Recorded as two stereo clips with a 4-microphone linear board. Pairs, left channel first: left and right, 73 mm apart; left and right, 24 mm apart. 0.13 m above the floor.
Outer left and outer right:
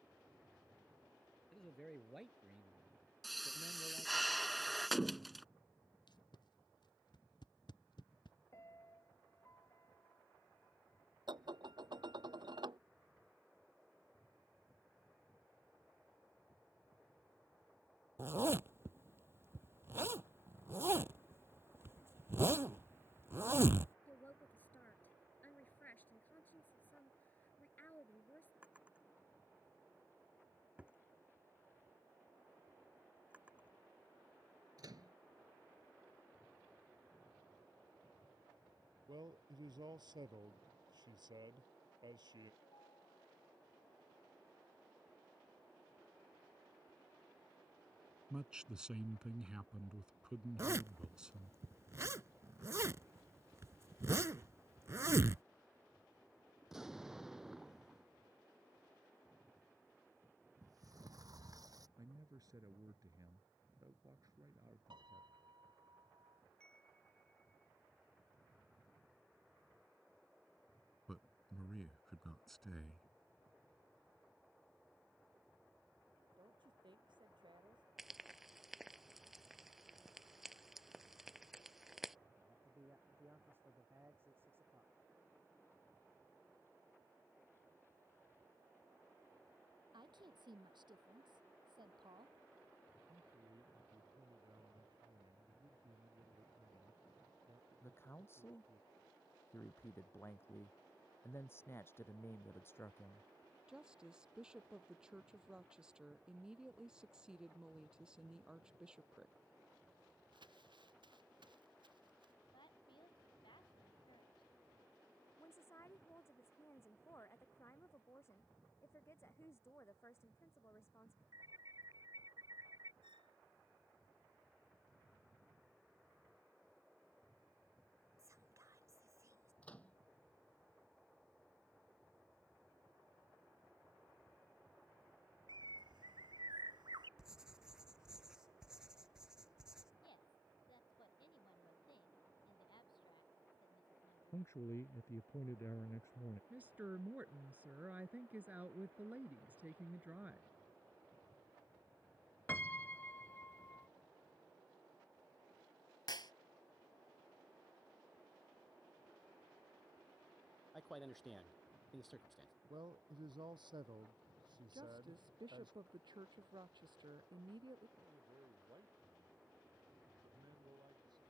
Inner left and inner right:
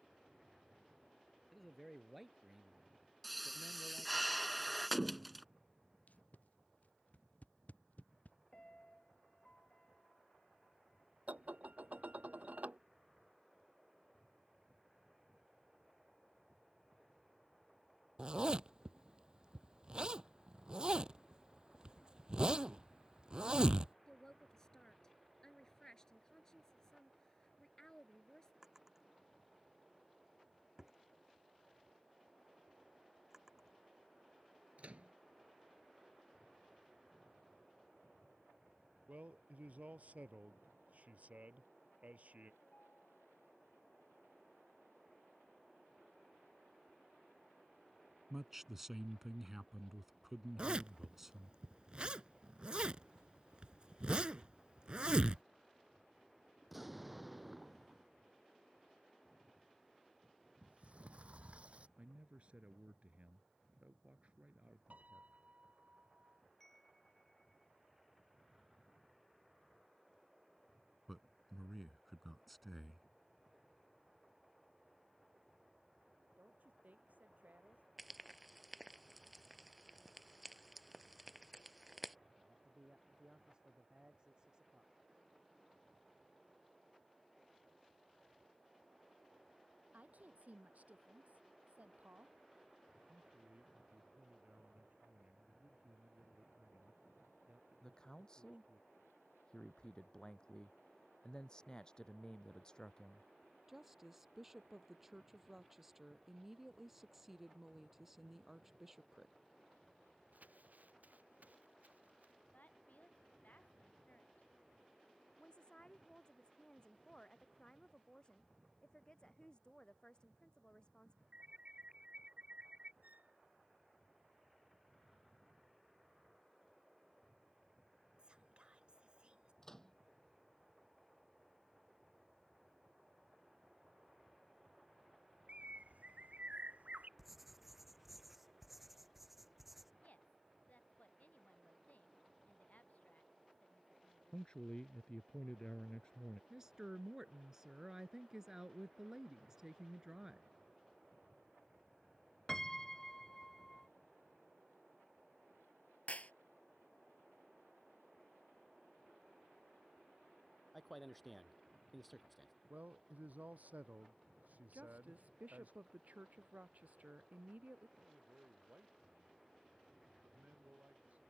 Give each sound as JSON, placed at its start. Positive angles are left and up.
{"t": 1.5, "sound": "a man speaking", "side_deg": 10}
{"t": 3.2, "sound": "a pop", "side_deg": 0}
{"t": 6.1, "sound": "tape being pulled", "side_deg": 70}
{"t": 8.5, "sound": "a piano", "side_deg": 40}
{"t": 11.3, "sound": "dishes clattering", "side_deg": -70}
{"t": 18.2, "sound": "a zipper", "side_deg": -30}
{"t": 24.1, "sound": "a woman speaking", "side_deg": 25}
{"t": 28.6, "sound": "a drawer", "side_deg": -15}
{"t": 34.8, "sound": "a microwave", "side_deg": -55}
{"t": 39.1, "sound": "a man speaking", "side_deg": -65}
{"t": 42.6, "sound": "a ringtone", "side_deg": 85}
{"t": 48.3, "sound": "a man speaking", "side_deg": -10}
{"t": 50.6, "sound": "a zipper", "side_deg": -40}
{"t": 56.6, "sound": "an explosion", "side_deg": -5}
{"t": 60.6, "sound": "a sliding door", "side_deg": -50}
{"t": 62.0, "sound": "a man speaking", "side_deg": -50}
{"t": 64.9, "sound": "a piano", "side_deg": -70}
{"t": 66.6, "sound": "a chime", "side_deg": 15}
{"t": 71.1, "sound": "a man speaking", "side_deg": 5}
{"t": 76.4, "sound": "a woman speaking", "side_deg": -80}
{"t": 78.0, "sound": "frying", "side_deg": -5}
{"t": 82.4, "sound": "a man speaking", "side_deg": -30}
{"t": 89.9, "sound": "a woman speaking", "side_deg": -70}
{"t": 93.1, "sound": "a man speaking", "side_deg": -65}
{"t": 97.8, "sound": "a man speaking", "side_deg": 30}
{"t": 103.7, "sound": "a woman speaking", "side_deg": -10}
{"t": 110.3, "sound": "crumpling", "side_deg": -80}
{"t": 112.5, "sound": "a woman speaking", "side_deg": 80}
{"t": 115.4, "sound": "a woman speaking", "side_deg": 35}
{"t": 121.3, "sound": "an alarm", "side_deg": -50}
{"t": 123.0, "sound": "a squeak", "side_deg": -85}
{"t": 128.2, "sound": "whispering", "side_deg": -40}
{"t": 129.6, "sound": "a microwave", "side_deg": 20}
{"t": 135.5, "sound": "a bird", "side_deg": -65}
{"t": 137.2, "sound": "writing", "side_deg": -5}
{"t": 140.0, "sound": "a woman speaking", "side_deg": 70}
{"t": 144.3, "sound": "a man speaking", "side_deg": 35}
{"t": 146.5, "sound": "a woman speaking", "side_deg": -20}
{"t": 152.5, "sound": "a piano", "side_deg": 25}
{"t": 156.1, "sound": "a clap", "side_deg": 60}
{"t": 160.7, "sound": "a man speaking", "side_deg": 5}
{"t": 162.7, "sound": "a man speaking", "side_deg": -75}
{"t": 164.7, "sound": "a woman speaking", "side_deg": -70}
{"t": 168.0, "sound": "a man speaking", "side_deg": -65}